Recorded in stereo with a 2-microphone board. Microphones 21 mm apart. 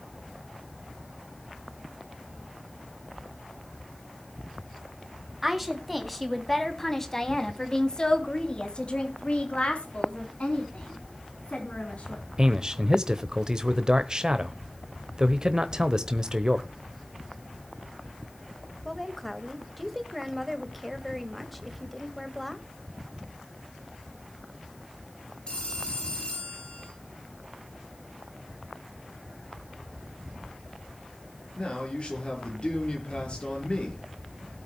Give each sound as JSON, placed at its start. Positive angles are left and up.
{"t": 5.4, "sound": "a woman speaking", "side_deg": -10, "distance_m": 3.0}
{"t": 12.4, "sound": "a man speaking", "side_deg": -30, "distance_m": 1.0}
{"t": 18.9, "sound": "a woman speaking", "side_deg": 0, "distance_m": 1.7}
{"t": 25.5, "sound": "a phone ringing", "side_deg": 40, "distance_m": 6.5}
{"t": 31.6, "sound": "a man speaking", "side_deg": 50, "distance_m": 5.5}